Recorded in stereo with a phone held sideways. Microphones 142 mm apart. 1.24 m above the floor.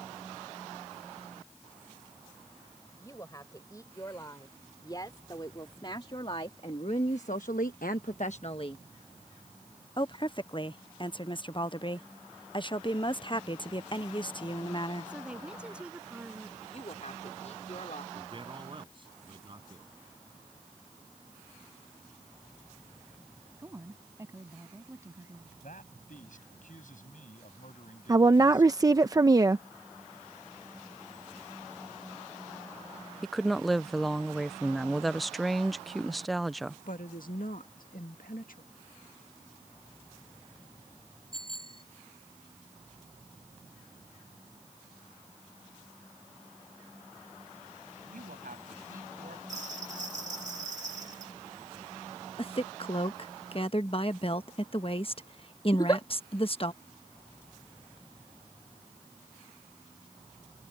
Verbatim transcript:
You will have to eat your life. Yes, though it will smash your life and ruin you socially and professionally. Oh, perfectly, answered Mister Balderby. I shall be most happy to be of any use to you in the matter. So they went into the parlor. You will have to eat your life. Forget all else, but not this. Go on, echoed Barbara, lifting her head. That beast accuses me of murdering... I will not receive it from you. He could not live for long away from them without a strange, acute nostalgia. But it is not impenetrable. A thick cloak, gathered by a belt at the waist, enwraps the stop.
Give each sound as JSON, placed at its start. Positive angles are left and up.
{"t": 3.0, "sound": "a woman speaking", "side_deg": 25}
{"t": 10.0, "sound": "a woman speaking", "side_deg": 35}
{"t": 15.1, "sound": "a woman speaking", "side_deg": -10}
{"t": 16.7, "sound": "a woman speaking", "side_deg": 55}
{"t": 18.1, "sound": "a man speaking", "side_deg": -35}
{"t": 23.6, "sound": "a woman speaking", "side_deg": -20}
{"t": 25.6, "sound": "a man speaking", "side_deg": 65}
{"t": 28.1, "sound": "a woman speaking", "side_deg": -25}
{"t": 33.2, "sound": "a woman speaking", "side_deg": 0}
{"t": 36.9, "sound": "a woman speaking", "side_deg": 80}
{"t": 41.3, "sound": "a bicycle bell", "side_deg": 35}
{"t": 48.1, "sound": "a woman speaking", "side_deg": -80}
{"t": 49.5, "sound": "a bell", "side_deg": -60}
{"t": 52.4, "sound": "a woman speaking", "side_deg": 40}
{"t": 55.7, "sound": "a giggle", "side_deg": 30}